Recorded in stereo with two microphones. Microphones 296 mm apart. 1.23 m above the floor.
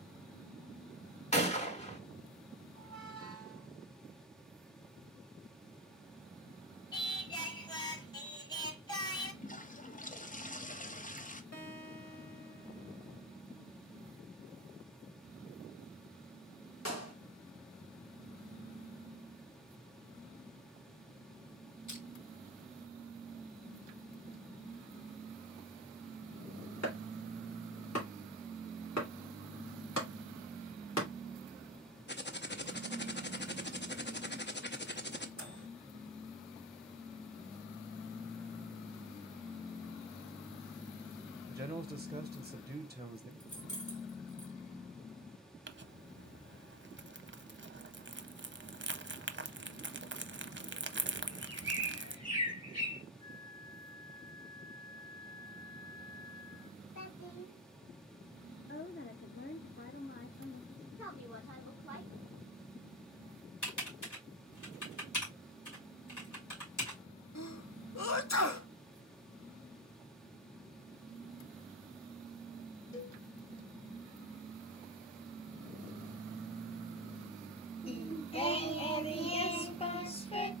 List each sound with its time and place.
1.3 s a gunshot: 25° left (ahead or behind), 1.0 m
2.8 s a squeak: 50° right (ahead or behind), 0.7 m
6.9 s singing: 15° left (ahead or behind), 1.2 m
9.4 s a toilet flushing: 25° left (ahead or behind), 0.5 m
11.5 s a guitar: 55° left (ahead or behind), 2.5 m
16.9 s a clap: 60° left (ahead or behind), 1.3 m
21.9 s crushing: 70° left (ahead or behind), 3 m
26.8 s chopping: 65° left (ahead or behind), 2 m
32.1 s typing on a keyboard: 35° left (ahead or behind), 0.7 m
35.4 s a microwave: 85° left, 3.5 m
41.5 s a man speaking: 10° right (ahead or behind), 0.6 m
43.4 s keys jangling: 50° left (ahead or behind), 1.3 m
45.7 s crumpling: 40° right (ahead or behind), 0.5 m
51.2 s a bird: 25° left (ahead or behind), 2.5 m
53.2 s a flute: 25° left (ahead or behind), 2 m
57.0 s a child speaking: 70° left (ahead or behind), 1.2 m
58.7 s a woman speaking: 40° left (ahead or behind), 0.6 m
61.0 s a woman speaking: 55° left (ahead or behind), 1.6 m
63.6 s typing on a keyboard: 85° left, 2.5 m
67.3 s a sneeze: 65° left (ahead or behind), 0.7 m
72.9 s a cowbell: 40° left (ahead or behind), 2 m
77.8 s singing: 20° left (ahead or behind), 0.7 m